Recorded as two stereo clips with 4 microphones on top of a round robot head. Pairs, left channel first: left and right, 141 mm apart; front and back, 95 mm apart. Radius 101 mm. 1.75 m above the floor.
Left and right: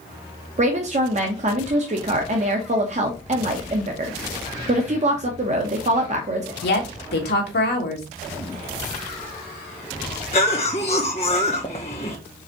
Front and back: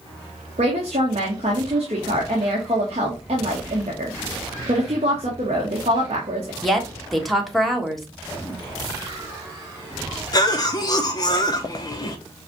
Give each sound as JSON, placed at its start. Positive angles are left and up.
{"t": 0.6, "sound": "a woman speaking", "azimuth_deg": -130, "distance_m": 0.8}
{"t": 6.6, "sound": "a woman speaking", "azimuth_deg": 90, "distance_m": 1.5}
{"t": 10.3, "sound": "a cough", "azimuth_deg": 35, "distance_m": 0.5}